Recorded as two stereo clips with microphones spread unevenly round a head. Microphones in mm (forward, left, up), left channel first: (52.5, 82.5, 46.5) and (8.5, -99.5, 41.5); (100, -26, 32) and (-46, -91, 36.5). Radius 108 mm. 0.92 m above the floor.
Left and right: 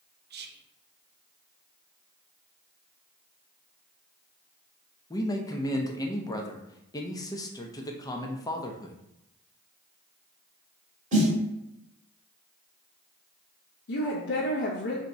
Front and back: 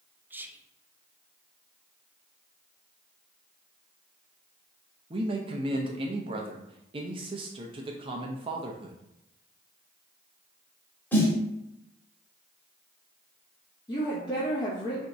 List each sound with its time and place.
0.3 s whispering: 75° right, 0.6 m
5.1 s a man speaking: 145° left, 0.6 m
11.1 s a snare drum: 55° right, 1.9 m
13.9 s a woman speaking: 85° left, 0.7 m